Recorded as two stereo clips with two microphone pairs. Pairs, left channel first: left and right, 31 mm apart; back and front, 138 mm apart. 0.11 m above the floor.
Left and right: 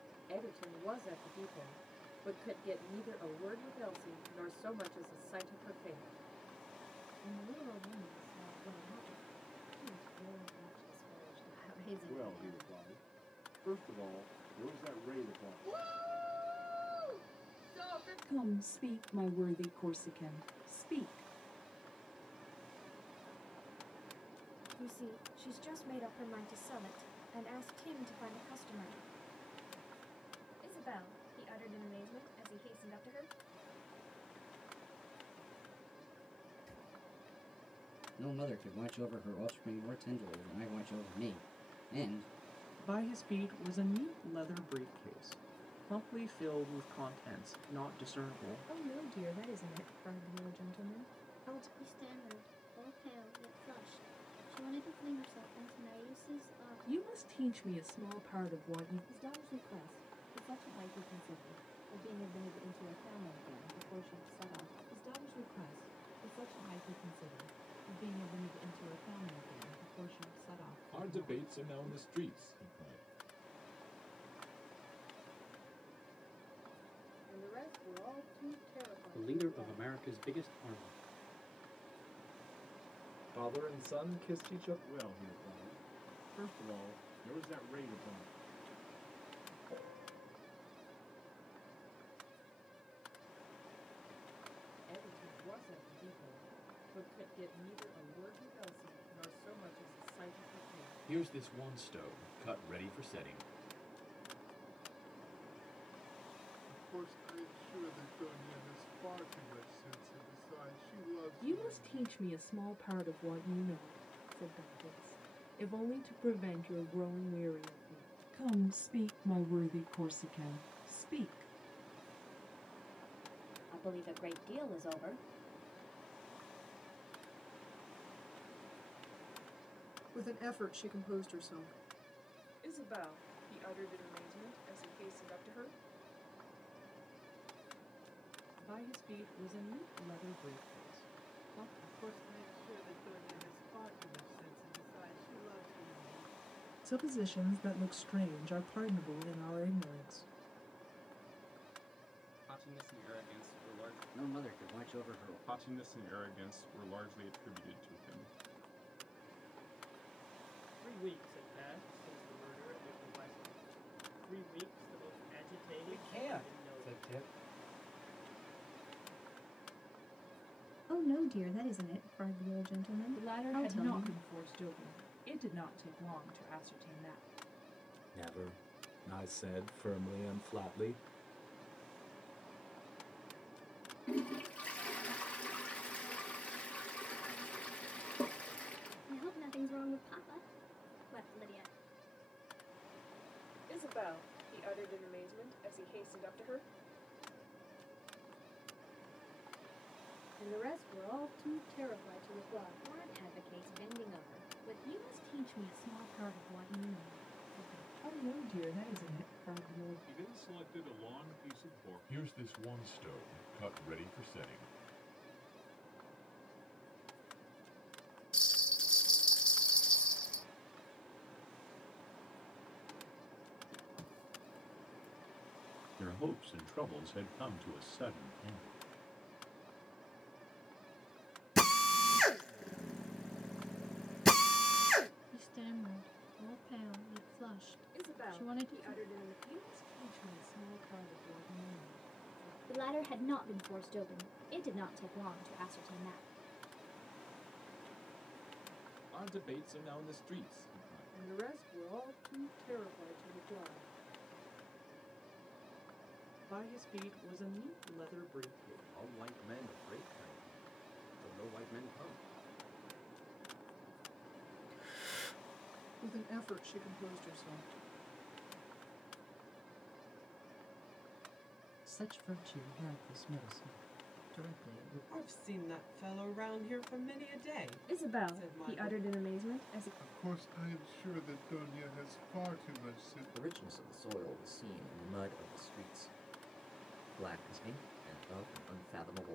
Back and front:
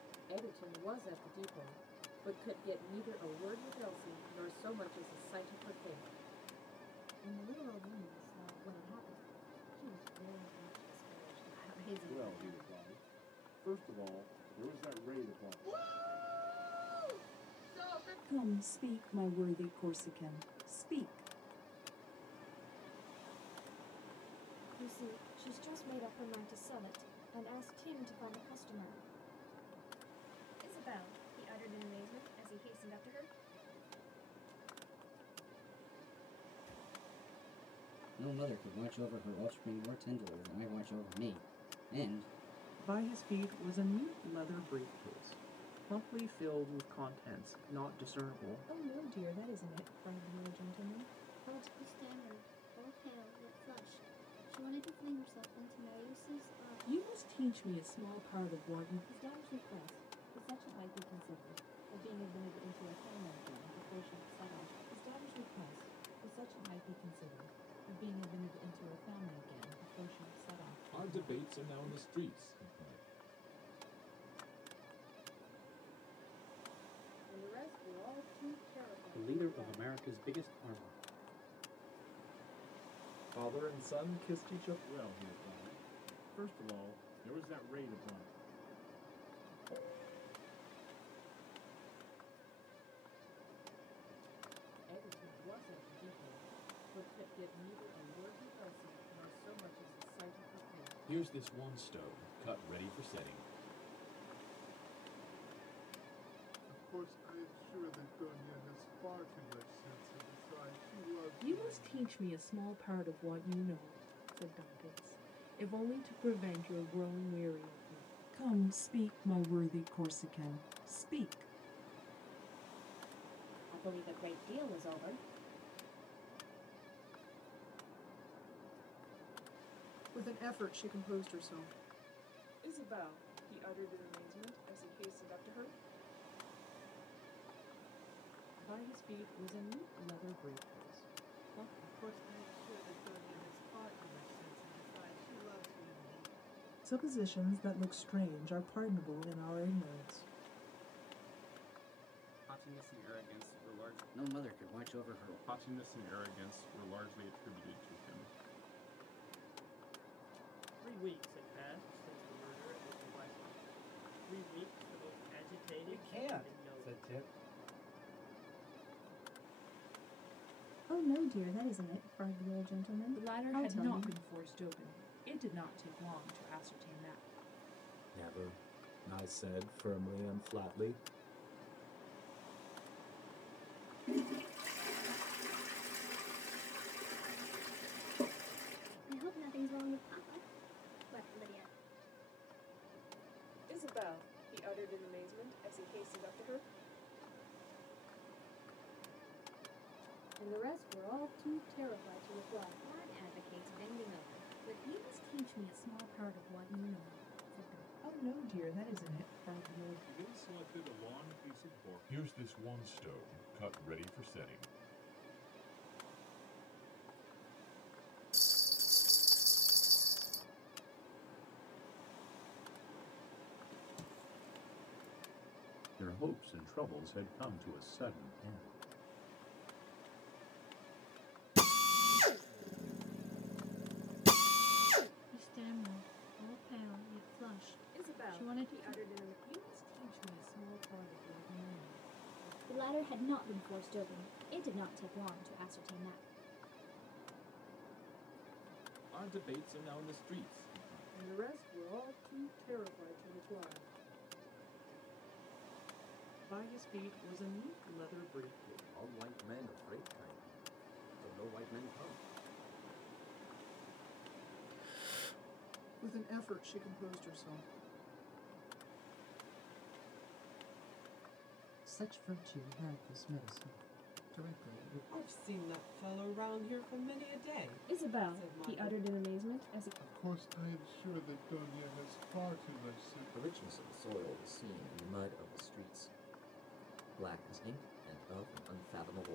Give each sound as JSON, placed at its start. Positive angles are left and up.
{"t": 0.3, "sound": "a woman speaking", "azimuth_deg": -25, "distance_m": 1.3}
{"t": 7.2, "sound": "a woman speaking", "azimuth_deg": 105, "distance_m": 1.1}
{"t": 12.1, "sound": "a man speaking", "azimuth_deg": 60, "distance_m": 1.8}
{"t": 15.6, "sound": "a shout", "azimuth_deg": -70, "distance_m": 1.4}
{"t": 18.2, "sound": "a woman speaking", "azimuth_deg": 60, "distance_m": 1.8}
{"t": 24.8, "sound": "a woman speaking", "azimuth_deg": -175, "distance_m": 1.7}
{"t": 30.6, "sound": "a woman speaking", "azimuth_deg": 75, "distance_m": 2.5}
{"t": 36.6, "sound": "a squeak", "azimuth_deg": 175, "distance_m": 0.9}
{"t": 38.2, "sound": "a man speaking", "azimuth_deg": 30, "distance_m": 2.5}
{"t": 42.8, "sound": "a woman speaking", "azimuth_deg": 35, "distance_m": 1.1}
{"t": 48.7, "sound": "a woman speaking", "azimuth_deg": 30, "distance_m": 1.7}
{"t": 51.8, "sound": "a woman speaking", "azimuth_deg": -140, "distance_m": 2.0}
{"t": 56.9, "sound": "a woman speaking", "azimuth_deg": -155, "distance_m": 1.5}
{"t": 59.1, "sound": "a woman speaking", "azimuth_deg": -145, "distance_m": 1.7}
{"t": 64.9, "sound": "a woman speaking", "azimuth_deg": 50, "distance_m": 2.0}
{"t": 70.9, "sound": "a man speaking", "azimuth_deg": -135, "distance_m": 1.7}
{"t": 77.3, "sound": "a woman speaking", "azimuth_deg": 80, "distance_m": 1.5}
{"t": 79.1, "sound": "a man speaking", "azimuth_deg": 55, "distance_m": 1.9}
{"t": 83.3, "sound": "a man speaking", "azimuth_deg": -110, "distance_m": 1.4}
{"t": 84.8, "sound": "a man speaking", "azimuth_deg": 55, "distance_m": 1.1}
{"t": 89.7, "sound": "a piano", "azimuth_deg": -170, "distance_m": 1.8}
{"t": 94.9, "sound": "a woman speaking", "azimuth_deg": 35, "distance_m": 2.5}
{"t": 101.1, "sound": "a man speaking", "azimuth_deg": -165, "distance_m": 2.5}
{"t": 106.7, "sound": "a man speaking", "azimuth_deg": -10, "distance_m": 1.1}
{"t": 111.4, "sound": "a woman speaking", "azimuth_deg": 80, "distance_m": 2.0}
{"t": 118.3, "sound": "a woman speaking", "azimuth_deg": -80, "distance_m": 1.5}
{"t": 123.7, "sound": "a woman speaking", "azimuth_deg": 35, "distance_m": 2.0}
{"t": 130.2, "sound": "a woman speaking", "azimuth_deg": -65, "distance_m": 1.0}
{"t": 132.6, "sound": "a woman speaking", "azimuth_deg": 35, "distance_m": 2.0}
{"t": 138.6, "sound": "a woman speaking", "azimuth_deg": -145, "distance_m": 2.5}
{"t": 141.8, "sound": "a man speaking", "azimuth_deg": -85, "distance_m": 1.5}
{"t": 146.8, "sound": "a woman speaking", "azimuth_deg": -175, "distance_m": 1.1}
{"t": 152.5, "sound": "a man speaking", "azimuth_deg": -60, "distance_m": 1.4}
{"t": 154.1, "sound": "a man speaking", "azimuth_deg": 90, "distance_m": 1.3}
{"t": 155.5, "sound": "a man speaking", "azimuth_deg": -60, "distance_m": 1.6}
{"t": 160.8, "sound": "a man speaking", "azimuth_deg": -105, "distance_m": 1.4}
{"t": 165.8, "sound": "a man speaking", "azimuth_deg": 70, "distance_m": 2.5}
{"t": 170.9, "sound": "a woman speaking", "azimuth_deg": -175, "distance_m": 1.3}
{"t": 173.2, "sound": "a woman speaking", "azimuth_deg": 100, "distance_m": 1.6}
{"t": 178.1, "sound": "a man speaking", "azimuth_deg": 40, "distance_m": 1.5}
{"t": 184.1, "sound": "a toilet flushing", "azimuth_deg": 65, "distance_m": 1.4}
{"t": 189.1, "sound": "a woman speaking", "azimuth_deg": 65, "distance_m": 1.8}
{"t": 193.7, "sound": "a woman speaking", "azimuth_deg": 65, "distance_m": 2.0}
{"t": 200.4, "sound": "a woman speaking", "azimuth_deg": -160, "distance_m": 1.8}
{"t": 202.8, "sound": "a woman speaking", "azimuth_deg": 80, "distance_m": 2.0}
{"t": 204.8, "sound": "a woman speaking", "azimuth_deg": 120, "distance_m": 1.5}
{"t": 208.0, "sound": "a woman speaking", "azimuth_deg": 70, "distance_m": 2.5}
{"t": 210.1, "sound": "a man speaking", "azimuth_deg": -135, "distance_m": 1.5}
{"t": 212.1, "sound": "a man speaking", "azimuth_deg": 70, "distance_m": 2.5}
{"t": 218.3, "sound": "a bell", "azimuth_deg": 60, "distance_m": 0.5}
{"t": 223.7, "sound": "a crack", "azimuth_deg": -130, "distance_m": 1.0}
{"t": 226.0, "sound": "a man speaking", "azimuth_deg": -160, "distance_m": 1.1}
{"t": 231.6, "sound": "a drill", "azimuth_deg": 20, "distance_m": 1.7}
{"t": 235.3, "sound": "a woman speaking", "azimuth_deg": 75, "distance_m": 1.1}
{"t": 237.9, "sound": "a woman speaking", "azimuth_deg": 80, "distance_m": 1.6}
{"t": 239.4, "sound": "a woman speaking", "azimuth_deg": -165, "distance_m": 2.0}
{"t": 242.7, "sound": "a woman speaking", "azimuth_deg": 30, "distance_m": 1.7}
{"t": 249.1, "sound": "a man speaking", "azimuth_deg": 120, "distance_m": 1.1}
{"t": 251.1, "sound": "a woman speaking", "azimuth_deg": 35, "distance_m": 1.3}
{"t": 256.4, "sound": "a woman speaking", "azimuth_deg": -105, "distance_m": 1.2}
{"t": 258.9, "sound": "a man speaking", "azimuth_deg": 40, "distance_m": 1.7}
{"t": 264.7, "sound": "breathing", "azimuth_deg": 5, "distance_m": 1.1}
{"t": 266.0, "sound": "a woman speaking", "azimuth_deg": 85, "distance_m": 1.6}
{"t": 271.9, "sound": "a woman speaking", "azimuth_deg": -10, "distance_m": 1.8}
{"t": 275.1, "sound": "a woman speaking", "azimuth_deg": 30, "distance_m": 2.5}
{"t": 277.9, "sound": "a woman speaking", "azimuth_deg": 5, "distance_m": 1.8}
{"t": 280.0, "sound": "a man speaking", "azimuth_deg": 175, "distance_m": 1.5}
{"t": 283.3, "sound": "a man speaking", "azimuth_deg": -15, "distance_m": 1.2}